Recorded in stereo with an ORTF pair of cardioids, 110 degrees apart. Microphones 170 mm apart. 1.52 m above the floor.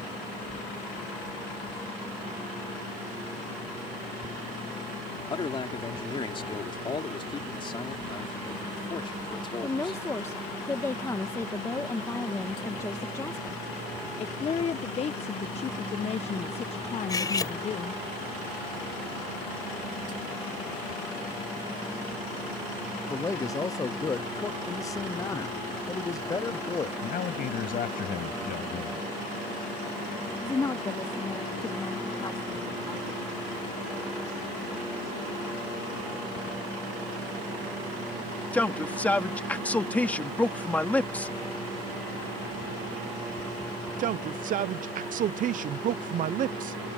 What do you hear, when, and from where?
5.3 s a man speaking: 30° left
9.6 s a woman speaking: 15° left
14.2 s a woman speaking: 40° left
17.1 s cutlery clinking: 20° left
23.1 s a man speaking: 20° left
27.0 s a man speaking: 55° left
30.4 s a woman speaking: 20° left
38.5 s a man speaking: 10° left
44.0 s a man speaking: 50° right